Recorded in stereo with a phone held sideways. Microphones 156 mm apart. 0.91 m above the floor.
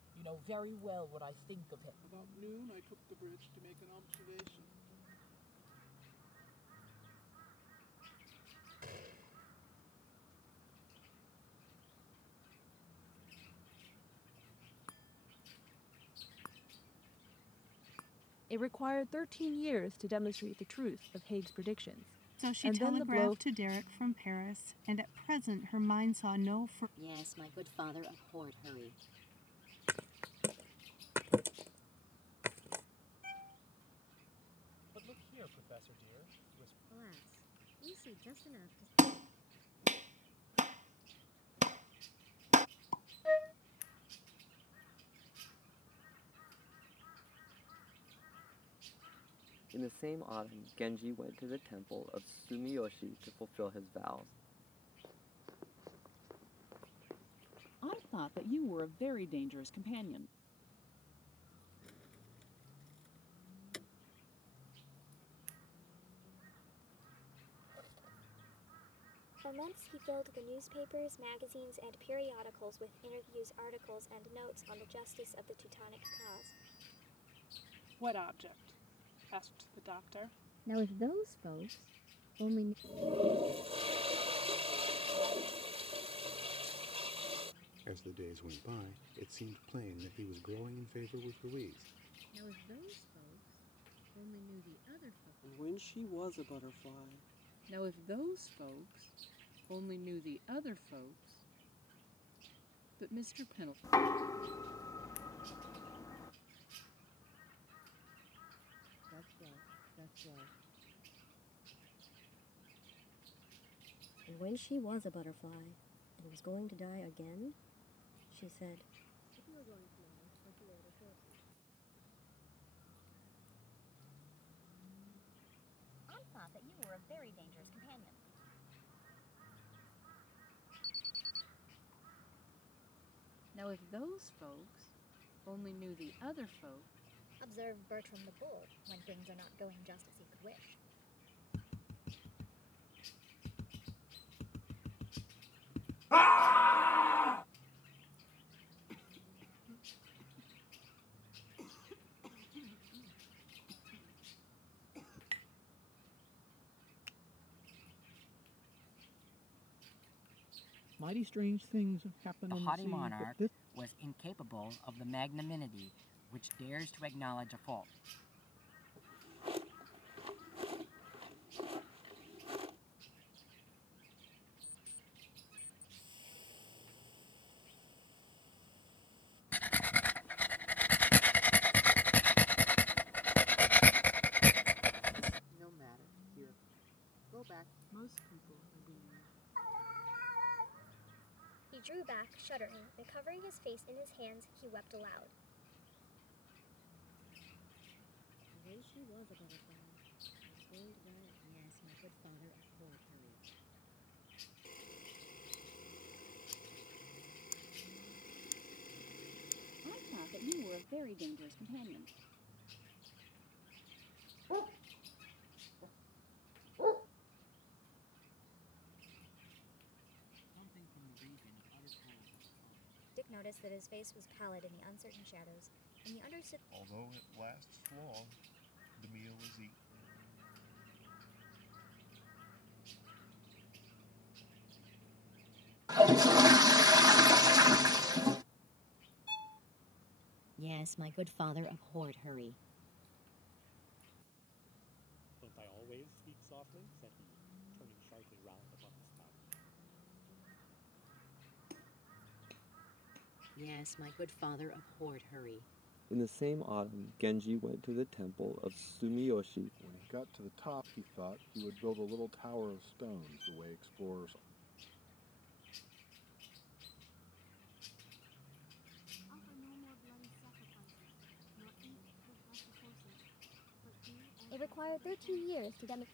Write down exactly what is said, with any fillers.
You know very well what I think of him. About noon, I took the bridge to make an observation. It required thirteen years to demonstrate the truth of Haig's predictions. So she and telegraphed to Derek from Paris, and at present her mind saw no fur- Yes, my good father abhorred hurry. But look here, Professor dear. Whisper. Alas, we see just enough to... In the same autumn, Genji went to the temple of Sumiyoshi to fulfill his vows. I thought that you were a very dangerous companion. For months he filled the newspapers, magazines, and periodicals with interviews, articles, and notes on the justice of the Teutonic cause. What object? Asked the doctor. Now if those folks only... As the days went by, it seemed plain that he was growing in favor with Louise. Now if those folks only knew the other folks... And when she was a butterfly... Now if those folks only knew the other folks... But Mister Pendleton... That's right. And when she was a butterfly and was going to die again, she said, if you are going to die, like you are the horses. I thought that you were a very dangerous companion. Now if those folks only knew the other folks... Observed Bertram the Bull when things are not going just as he could wish. Ah! Mighty strange things have happened. The in haughty the monarch this... was incapable of the magnanimity which dares to acknowledge a fault. No matter, here. Go back. Most people are being... He drew back, shuddering, and covering his face in his hands, he wept aloud. When she was a butterfly, was going to die. Yes, my good father abhorred hurry. I thought that you were a very dangerous companion. Something from the region of other planets. Dick noticed that his face was pallid in the uncertain shadows, and he understood. Although it lasts long, the meal is eaten. Yes, my good father abhorred hurry. Don't I always speak softly? Said he, turning sharply round upon his spouse. Yes, my good father abhorred hurry. In the same autumn, Genji went to the temple of Sumiyoshi. When he got to the top, he thought he would build a little tower of stones, the way explorers... It required thirteen years to demonstrate...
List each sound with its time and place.
0.1 s a woman speaking: 40° right (ahead or behind); by 1.9 s 25° right (ahead or behind)
2.0 s a man speaking: 50° right (ahead or behind)
4.4 s snoring: 35° right (ahead or behind)
8.8 s a gunshot: 70° right (ahead or behind)
14.9 s a chime: 20° left (ahead or behind)
18.5 s a woman speaking: 5° left (ahead or behind)
22.4 s a woman speaking: 55° right (ahead or behind)
27.0 s a woman speaking: 35° right (ahead or behind)
29.9 s a thud: 15° right (ahead or behind)
33.2 s a violin: 65° right (ahead or behind)
34.9 s a man speaking: 40° right (ahead or behind)
36.9 s a woman speaking: 15° right (ahead or behind)
39.0 s a clap: 50° right (ahead or behind)
41.7 s a pop: 60° left (ahead or behind)
43.2 s a flute: 5° right (ahead or behind)
49.7 s a man speaking: 10° right (ahead or behind)
55.0 s running footsteps: 25° right (ahead or behind); by 58.8 s 10° right (ahead or behind)
57.8 s a woman speaking: 40° left (ahead or behind)
61.8 s keys jangling: 5° left (ahead or behind)
67.6 s a squeak: 25° right (ahead or behind)
69.4 s a woman speaking: 50° right (ahead or behind)
76.0 s a bell: 70° left (ahead or behind)
78.0 s a woman speaking: 40° right (ahead or behind)
80.7 s a woman speaking: 65° right (ahead or behind)
82.8 s a toilet flushing: 40° right (ahead or behind)
87.9 s a man speaking: 55° right (ahead or behind)
92.3 s a woman speaking: 75° right (ahead or behind)
95.4 s a woman speaking: 40° left (ahead or behind)
97.7 s a woman speaking: 75° right (ahead or behind)
103.8 s knocking: 20° left (ahead or behind)
109.1 s a man speaking: 25° right (ahead or behind)
114.3 s a woman speaking: 50° left (ahead or behind)
119.4 s a woman speaking: 30° left (ahead or behind)
126.1 s a woman speaking: 10° left (ahead or behind)
130.8 s an alarm: 60° right (ahead or behind)
133.5 s a woman speaking: 5° right (ahead or behind)
137.4 s a woman speaking: 75° right (ahead or behind)
141.5 s tapping: 45° left (ahead or behind)
146.1 s a scream: 15° left (ahead or behind)
148.9 s a cough: centre (ahead or behind)
155.3 s tapping: 40° right (ahead or behind)
157.1 s a finger snap: 15° right (ahead or behind)
161.0 s a man speaking: 45° right (ahead or behind)
162.5 s a man speaking: 10° left (ahead or behind)
169.0 s a drawer: 35° right (ahead or behind)
174.6 s an alarm clock: 40° right (ahead or behind)
175.9 s frying: 30° right (ahead or behind)
179.5 s breathing: 10° left (ahead or behind)
185.5 s a man speaking: 25° right (ahead or behind)
187.9 s a woman speaking: 25° left (ahead or behind)
189.6 s a scream: 85° right
191.7 s a woman speaking: 75° right (ahead or behind)
198.5 s a woman speaking: 40° left (ahead or behind)
201.4 s a woman speaking: 50° right (ahead or behind)
204.7 s a camera shutter: 65° left (ahead or behind)
209.8 s a woman speaking: 55° right (ahead or behind)
214.5 s a dog barking: 65° right (ahead or behind)
220.6 s a man speaking: 65° left (ahead or behind)
223.2 s a woman speaking: 85° left
226.7 s a man speaking: 65° right (ahead or behind)
229.9 s a microwave: 70° right (ahead or behind)
235.9 s a toilet flushing: 25° right (ahead or behind)
239.3 s a violin: 30° right (ahead or behind)
240.6 s a woman speaking: 45° right (ahead or behind)
245.4 s a man speaking: 15° left (ahead or behind)
251.7 s a clap: 80° right
253.6 s a woman speaking: 75° left (ahead or behind)
256.1 s a man speaking: 40° right (ahead or behind)
259.8 s a man speaking: 35° right (ahead or behind)
263.4 s a violin: 40° left (ahead or behind)
269.3 s a woman speaking: 25° left (ahead or behind)
274.5 s a woman speaking: 25° left (ahead or behind)